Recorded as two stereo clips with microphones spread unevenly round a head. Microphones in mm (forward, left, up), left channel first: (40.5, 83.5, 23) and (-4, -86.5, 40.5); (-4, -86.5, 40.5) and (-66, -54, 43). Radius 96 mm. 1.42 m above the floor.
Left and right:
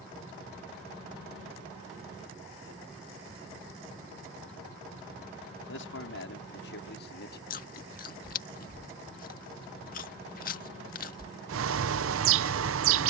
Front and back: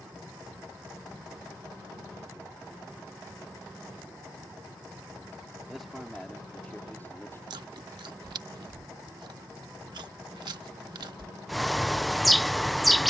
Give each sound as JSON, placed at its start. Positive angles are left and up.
{"t": 5.7, "sound": "a man speaking", "azimuth_deg": 65}
{"t": 7.5, "sound": "chewing", "azimuth_deg": 120}
{"t": 11.5, "sound": "a bird", "azimuth_deg": -120}